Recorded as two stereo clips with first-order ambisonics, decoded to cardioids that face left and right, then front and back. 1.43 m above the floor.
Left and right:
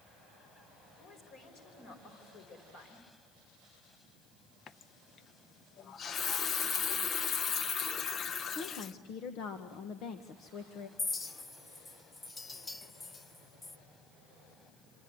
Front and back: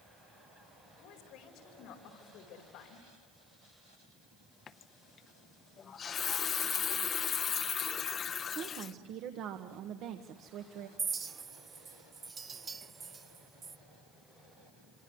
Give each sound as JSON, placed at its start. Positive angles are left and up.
{"t": 1.0, "sound": "a woman speaking", "azimuth_deg": 40, "distance_m": 5.5}
{"t": 4.7, "sound": "a running tap", "azimuth_deg": 45, "distance_m": 0.5}
{"t": 8.5, "sound": "a woman speaking", "azimuth_deg": 135, "distance_m": 1.5}
{"t": 11.0, "sound": "a clink", "azimuth_deg": 145, "distance_m": 0.6}